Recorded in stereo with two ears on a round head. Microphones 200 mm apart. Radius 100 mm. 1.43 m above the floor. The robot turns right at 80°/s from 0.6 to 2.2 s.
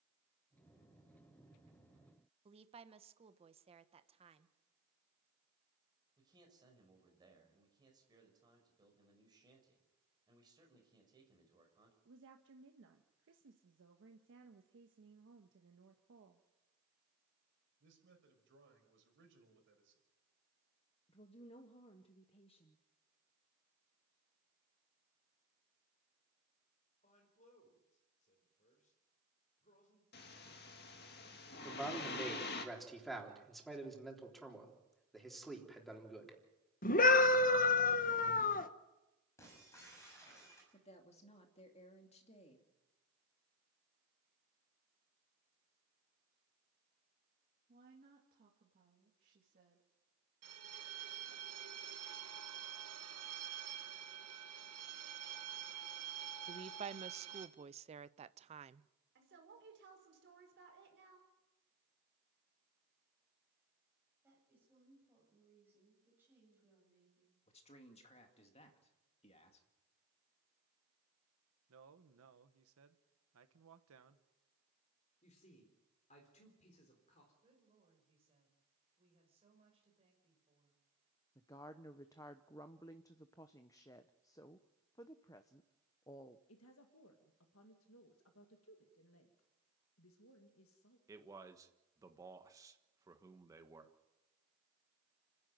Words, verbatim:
believed by most schoolboys there at that time. It was after midnight. Christmas was over, and Santa was hastening home to the North Pole. It will do no harm to be patient. The bottom had made of the rest he found, in spite of his mental turmoil, that his sleep had done him good. But that was not their errand today. Why not talk about it, she said. Believed by most schoolboys there at that time. So won't you tell us some stories about it now? That is one important reason for the change we are making. What strange craft is that? He asked. No, no, he said. I can walk down. You see, I've two pieces of cut. Good Lord, he said. We have so much to thank thee for. The gardener retired grumbling to the potting shed, so, for the present, all... It has a horn upon its nose about a cubit in length. This horn is salt. It was the boss for whom they work.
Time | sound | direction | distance
2.5 | a woman speaking | 30° right (ahead or behind) | 1.0 m
6.2 | a man speaking | 20° right (ahead or behind) | 5.5 m
12.1 | a woman speaking | 65° right (ahead or behind) | 1.3 m
17.8 | a man speaking | 65° right (ahead or behind) | 5.5 m
21.1 | a woman speaking | 25° left (ahead or behind) | 1.2 m
27.0 | a man speaking | 35° left (ahead or behind) | 5.5 m
30.1 | breathing | 50° left (ahead or behind) | 2.0 m
31.6 | a man speaking | centre (ahead or behind) | 3.5 m
36.8 | a scream | 40° left (ahead or behind) | 1.1 m
39.4 | breaking glass | 15° left (ahead or behind) | 7 m
40.7 | a woman speaking | 30° left (ahead or behind) | 2.5 m
47.7 | a woman speaking | 45° right (ahead or behind) | 3 m
50.4 | a bell | 80° right | 1.8 m
56.5 | a woman speaking | 30° right (ahead or behind) | 0.5 m
59.1 | a woman speaking | 55° right (ahead or behind) | 5.5 m
64.2 | a woman speaking | 10° right (ahead or behind) | 7 m
67.5 | a man speaking | 30° left (ahead or behind) | 2.5 m
71.7 | a man speaking | 75° right (ahead or behind) | 1.5 m
75.2 | a man speaking | 35° left (ahead or behind) | 4 m
77.4 | a woman speaking | 30° right (ahead or behind) | 6.5 m
81.3 | a woman speaking | 15° left (ahead or behind) | 0.7 m
86.5 | a woman speaking | 70° left (ahead or behind) | 1.9 m
91.1 | a man speaking | 15° right (ahead or behind) | 1.4 m